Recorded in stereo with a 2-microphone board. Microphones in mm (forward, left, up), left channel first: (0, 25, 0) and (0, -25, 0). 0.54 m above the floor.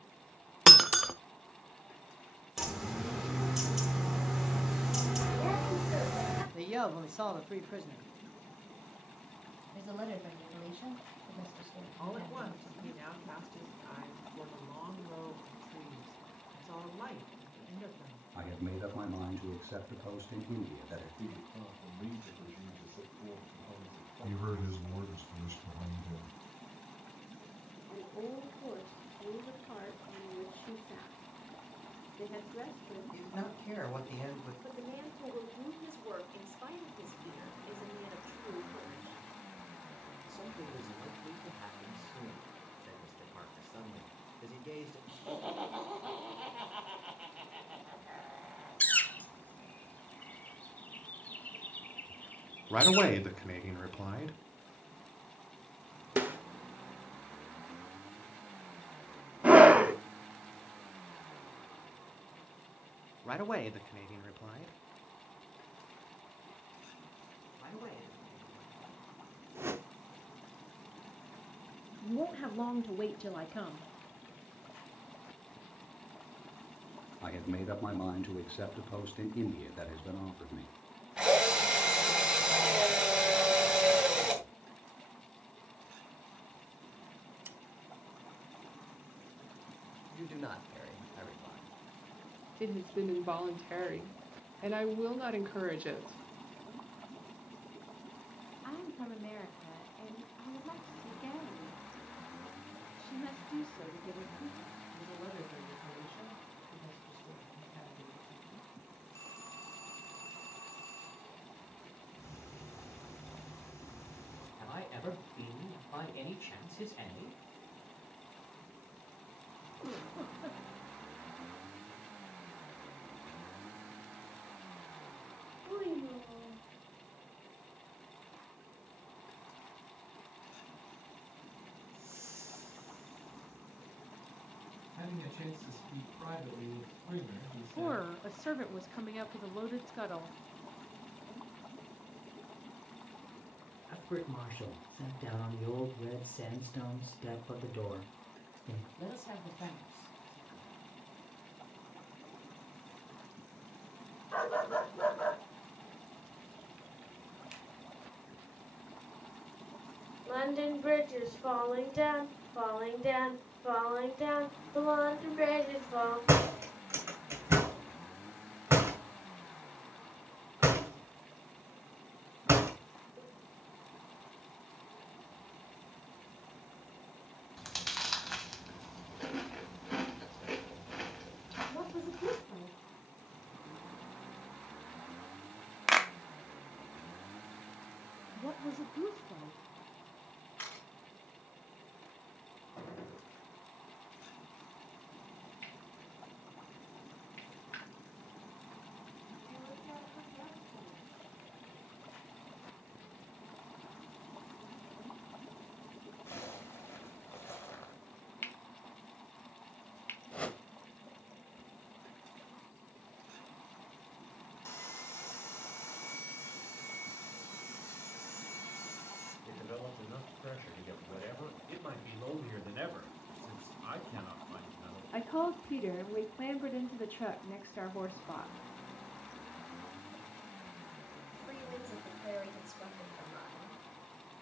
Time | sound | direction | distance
0.7 | breaking glass | centre (ahead or behind) | 0.6 m
2.6 | a bird | 5° right (ahead or behind) | 1.9 m
6.5 | a man speaking | 15° right (ahead or behind) | 0.8 m
9.7 | a woman speaking | 25° right (ahead or behind) | 3 m
12.0 | a woman speaking | 5° right (ahead or behind) | 2.5 m
18.3 | a man speaking | 70° right (ahead or behind) | 3 m
21.2 | a man speaking | 35° right (ahead or behind) | 2 m
24.2 | a man speaking | 80° right | 4.5 m
27.9 | a woman speaking | 35° left (ahead or behind) | 1.2 m
33.1 | a man speaking | 35° left (ahead or behind) | 4 m
34.6 | a woman speaking | 50° right (ahead or behind) | 1.7 m
40.3 | a man speaking | 5° right (ahead or behind) | 1.9 m
45.1 | laughter | 25° right (ahead or behind) | 3 m
48.8 | a bird | 35° left (ahead or behind) | 0.6 m
52.7 | a man speaking | 10° left (ahead or behind) | 1.3 m
56.2 | a snare drum | 40° right (ahead or behind) | 1.2 m
59.4 | a scream | 30° right (ahead or behind) | 0.9 m
63.2 | a man speaking | 20° left (ahead or behind) | 0.7 m
67.6 | a man speaking | 55° left (ahead or behind) | 4.5 m
69.5 | a whoosh | 55° right (ahead or behind) | 0.6 m
72.0 | a woman speaking | 20° left (ahead or behind) | 0.8 m
77.2 | a man speaking | 30° left (ahead or behind) | 1.1 m
81.2 | a drill | 15° right (ahead or behind) | 2.5 m
87.5 | a snare drum | 50° right (ahead or behind) | 0.6 m
90.1 | a man speaking | 15° right (ahead or behind) | 1.4 m
92.6 | a woman speaking | 25° right (ahead or behind) | 0.9 m
98.6 | a woman speaking | 20° left (ahead or behind) | 1.1 m
104.9 | a woman speaking | 35° left (ahead or behind) | 3.5 m
109.1 | a phone ringing | 85° left | 3 m
112.2 | ticking | 80° left | 3.5 m
114.6 | a man speaking | 55° left (ahead or behind) | 4.5 m
119.8 | a giggle | 5° right (ahead or behind) | 1.2 m
125.7 | a child speaking | 50° right (ahead or behind) | 1.3 m
131.9 | a whoosh | 60° right (ahead or behind) | 3 m
135.0 | a man speaking | 75° right (ahead or behind) | 4 m
137.8 | a woman speaking | 5° left (ahead or behind) | 0.7 m
143.9 | a man speaking | 35° left (ahead or behind) | 1.5 m
149.0 | a man speaking | 55° left (ahead or behind) | 4 m
154.3 | a dog barking | 30° left (ahead or behind) | 2.5 m
157.5 | a finger snap | 10° right (ahead or behind) | 2.5 m
160.3 | singing | 10° right (ahead or behind) | 2 m
166.3 | a door slam | 65° right (ahead or behind) | 2 m
173.2 | a cowbell | 40° right (ahead or behind) | 1.2 m
177.6 | chewing | 5° left (ahead or behind) | 0.7 m
181.7 | a woman speaking | 40° left (ahead or behind) | 5 m
185.9 | a clap | centre (ahead or behind) | 0.7 m
188.3 | a woman speaking | 5° left (ahead or behind) | 0.7 m
190.6 | a camera shutter | 40° left (ahead or behind) | 5 m
192.8 | a gunshot | 70° left (ahead or behind) | 3 m
195.6 | cutlery clinking | 45° left (ahead or behind) | 5 m
199.5 | a woman speaking | 25° left (ahead or behind) | 6 m
206.3 | a zipper | 60° left (ahead or behind) | 2.5 m
208.4 | cutlery clinking | 50° left (ahead or behind) | 0.8 m
210.3 | a whoosh | 25° left (ahead or behind) | 0.6 m
214.7 | sawing | 60° left (ahead or behind) | 1.5 m
219.4 | a man speaking | 65° left (ahead or behind) | 2.5 m
221.7 | a man speaking | 50° right (ahead or behind) | 2 m
225.1 | a woman speaking | 40° left (ahead or behind) | 0.9 m
231.3 | a woman speaking | 5° left (ahead or behind) | 3 m